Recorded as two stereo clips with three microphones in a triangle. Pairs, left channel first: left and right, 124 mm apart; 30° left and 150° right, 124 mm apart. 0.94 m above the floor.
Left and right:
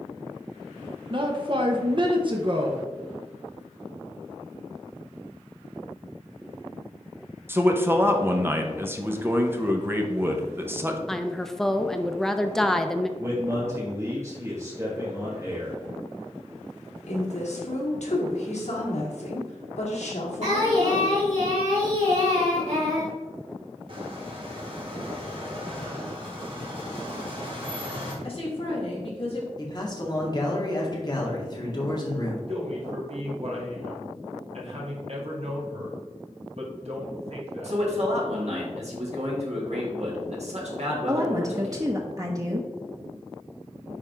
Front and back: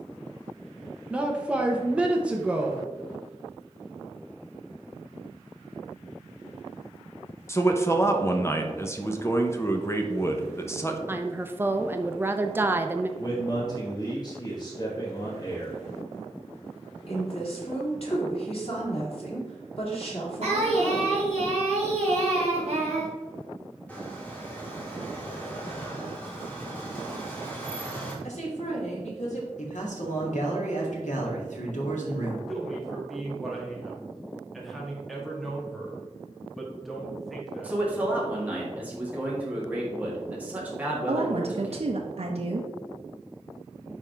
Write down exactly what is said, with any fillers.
Not five minutes ago. So it fell out one night as he was going through a great wood that such I am her foe and would rather die than... When Monty leaves, he is stepping on air. In this room, too, he saw nothing but a shelf of... Oh, yeah, yeah, yeah. I say Friday because it... He passed along gallery after gallery, through doors and rooms. Kill me for being what I am, and having ever known her. But don't think that. So it fell out one night as he was going through a great wood that such bad weather... Oh, I want to go too. I do.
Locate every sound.
1.1 s a woman speaking: 75° right, 0.8 m
7.5 s a man speaking: 30° right, 0.8 m
11.1 s a woman speaking: 175° left, 0.5 m
13.2 s a man speaking: 25° right, 1.3 m
17.1 s a woman speaking: 65° left, 2 m
20.4 s singing: 115° right, 3 m
23.9 s a squeak: 50° right, 2.5 m
28.2 s a woman speaking: 50° left, 2.5 m
29.6 s a man speaking: 35° left, 1.9 m
32.5 s a man speaking: 60° right, 1.8 m
37.6 s a man speaking: 75° right, 2 m
41.1 s a woman speaking: 145° right, 0.7 m